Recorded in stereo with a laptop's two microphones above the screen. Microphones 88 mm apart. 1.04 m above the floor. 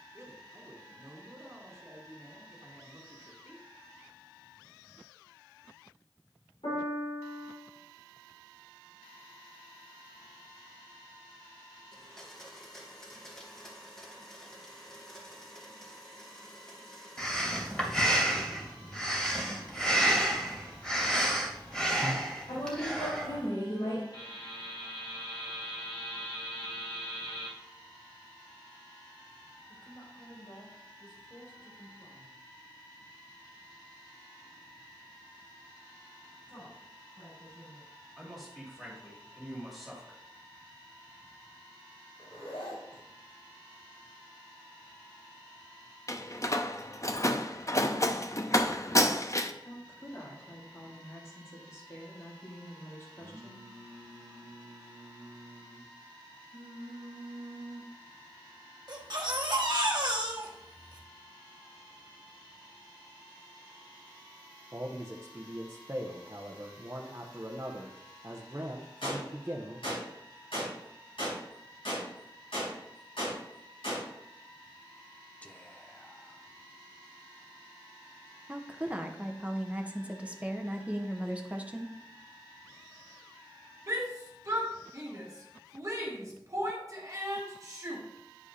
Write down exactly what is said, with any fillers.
Really, I would know what else should I do now if I hadn't looked at your feet. I must speak frankly, and you must suffer. How could I, cried Paul in accents of despair, not heeding the mother's question? All these expedients failed, however, one after another, as Grant, from the beginning, How could I? cried Polly in accents of despair, not heeding her mother's question. Mister Penis, please point and shoot.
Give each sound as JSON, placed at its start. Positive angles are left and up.
{"t": 0.1, "sound": "a man speaking", "side_deg": -35, "distance_m": 2.5}
{"t": 6.6, "sound": "a piano", "side_deg": 80, "distance_m": 3.5}
{"t": 11.9, "sound": "a blender", "side_deg": 5, "distance_m": 1.9}
{"t": 17.2, "sound": "breathing", "side_deg": 10, "distance_m": 2.5}
{"t": 22.5, "sound": "a woman speaking", "side_deg": 85, "distance_m": 4.0}
{"t": 24.1, "sound": "a buzzer", "side_deg": 60, "distance_m": 3.0}
{"t": 29.7, "sound": "a woman speaking", "side_deg": 55, "distance_m": 4.0}
{"t": 36.5, "sound": "a woman speaking", "side_deg": 60, "distance_m": 3.5}
{"t": 38.2, "sound": "a man speaking", "side_deg": 0, "distance_m": 2.0}
{"t": 42.2, "sound": "a zipper", "side_deg": 75, "distance_m": 2.0}
{"t": 46.1, "sound": "a door slam", "side_deg": 35, "distance_m": 0.6}
{"t": 49.6, "sound": "a woman speaking", "side_deg": 30, "distance_m": 1.7}
{"t": 53.2, "sound": "singing", "side_deg": -45, "distance_m": 0.8}
{"t": 58.9, "sound": "a baby crying", "side_deg": -55, "distance_m": 1.0}
{"t": 64.7, "sound": "a man speaking", "side_deg": -30, "distance_m": 0.7}
{"t": 69.0, "sound": "a gunshot", "side_deg": 85, "distance_m": 4.0}
{"t": 75.4, "sound": "whispering", "side_deg": 15, "distance_m": 0.5}
{"t": 78.5, "sound": "a woman speaking", "side_deg": -15, "distance_m": 0.9}
{"t": 83.9, "sound": "a shout", "side_deg": -40, "distance_m": 1.3}